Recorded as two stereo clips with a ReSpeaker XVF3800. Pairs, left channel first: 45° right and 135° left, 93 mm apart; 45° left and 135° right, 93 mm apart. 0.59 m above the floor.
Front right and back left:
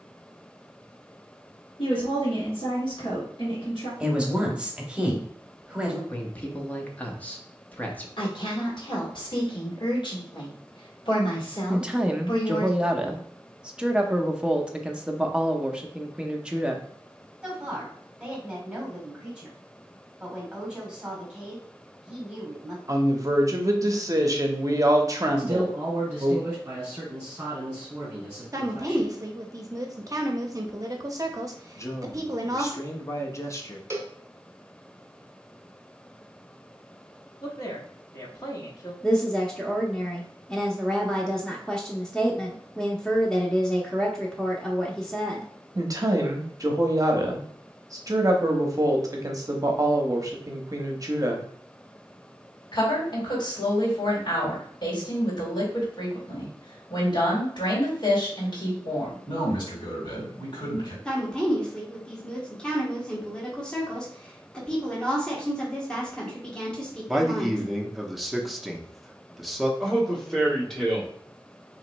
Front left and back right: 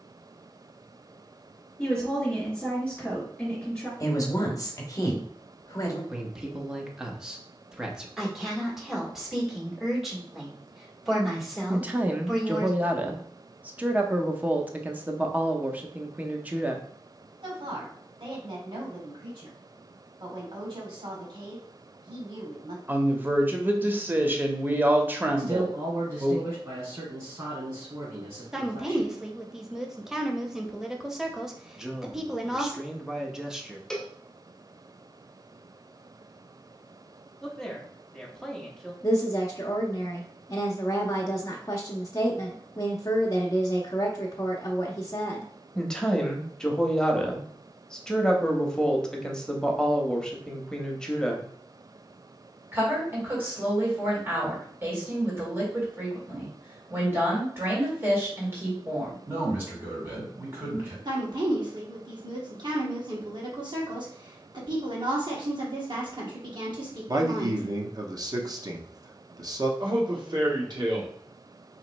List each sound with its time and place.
1.8 s a woman speaking: 25° right, 1.9 m
4.0 s a woman speaking: 60° left, 1.1 m
6.1 s a man speaking: 70° right, 0.7 m
8.2 s a woman speaking: 50° right, 1.9 m
11.7 s a woman speaking: 170° right, 0.6 m
17.4 s a woman speaking: 145° right, 1.9 m
22.9 s a woman speaking: 165° left, 0.7 m
25.4 s a man speaking: 175° right, 1.4 m
28.5 s a woman speaking: 145° left, 0.8 m
31.8 s a man speaking: 55° right, 0.6 m
33.9 s a cowbell: 120° left, 0.5 m
37.4 s a man speaking: 35° right, 1.0 m
39.0 s a woman speaking: 35° left, 0.7 m
45.8 s a woman speaking: 125° left, 0.8 m
52.7 s a woman speaking: 70° right, 2 m
59.3 s a man speaking: 70° right, 2.5 m
61.0 s a woman speaking: 125° right, 1.5 m
67.1 s a man speaking: 135° right, 0.7 m
69.8 s a man speaking: 130° right, 1.3 m